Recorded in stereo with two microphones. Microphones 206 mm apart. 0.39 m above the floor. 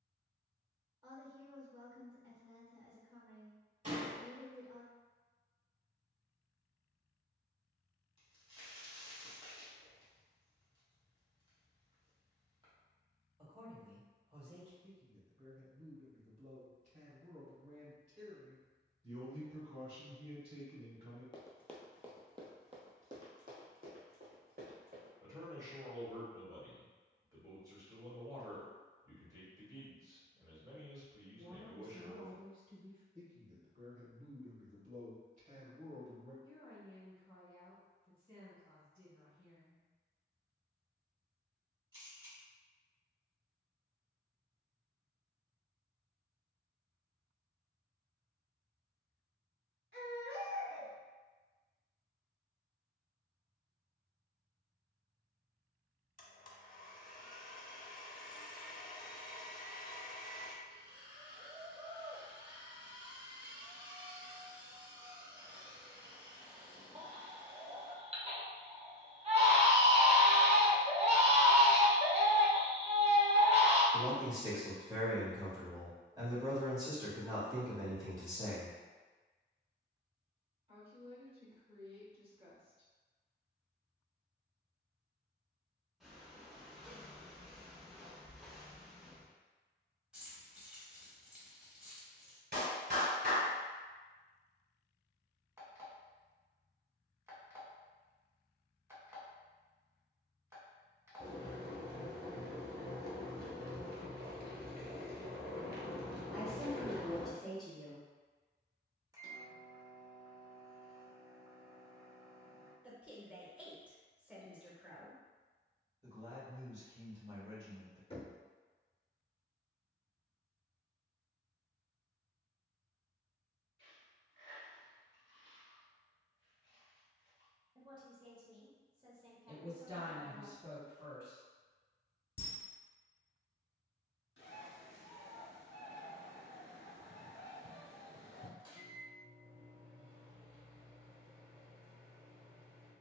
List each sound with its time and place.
1.0 s a woman speaking: 20° right (ahead or behind), 1.1 m
3.8 s a door slam: 35° right (ahead or behind), 1.4 m
8.2 s a crack: 25° right (ahead or behind), 1.4 m
13.4 s a man speaking: 30° right (ahead or behind), 1.6 m
14.8 s a man speaking: 60° right (ahead or behind), 2.0 m
19.0 s a man speaking: 25° right (ahead or behind), 1.4 m
21.3 s running footsteps: 25° left (ahead or behind), 0.6 m; by 25.1 s 60° right (ahead or behind), 1.9 m
25.2 s a man speaking: 15° right (ahead or behind), 1.3 m
31.4 s a woman speaking: 45° right (ahead or behind), 1.5 m
33.1 s a man speaking: 40° right (ahead or behind), 1.7 m
36.4 s a woman speaking: 25° left (ahead or behind), 1.5 m
41.9 s a camera shutter: 25° right (ahead or behind), 1.4 m
49.9 s a baby crying: 75° right (ahead or behind), 1.4 m
56.2 s a blender: 45° left (ahead or behind), 0.5 m
60.6 s a splash: 20° right (ahead or behind), 0.6 m
67.0 s a baby crying: 35° right (ahead or behind), 0.7 m
73.9 s a man speaking: 20° right (ahead or behind), 1.2 m
80.7 s a woman speaking: 30° right (ahead or behind), 1.0 m
86.0 s breathing: centre (ahead or behind), 0.9 m
90.1 s keys jangling: 5° right (ahead or behind), 1.2 m
92.5 s a clap: 60° right (ahead or behind), 1.8 m
95.6 s an alarm clock: 15° right (ahead or behind), 1.1 m
101.2 s boiling: 55° right (ahead or behind), 0.7 m
106.3 s a woman speaking: centre (ahead or behind), 1.4 m
109.1 s a microwave: 20° right (ahead or behind), 0.6 m
112.8 s a woman speaking: 5° right (ahead or behind), 0.8 m
116.0 s a man speaking: 40° right (ahead or behind), 1.7 m
118.1 s knocking: 30° left (ahead or behind), 0.6 m
123.8 s a dropped coin: 80° right, 1.6 m
127.8 s a woman speaking: 25° right (ahead or behind), 0.9 m
129.5 s a woman speaking: 35° right (ahead or behind), 1.9 m
132.4 s a camera shutter: 50° left (ahead or behind), 1.1 m
134.4 s a bird: 75° left (ahead or behind), 0.7 m
138.6 s a microwave: 25° right (ahead or behind), 0.9 m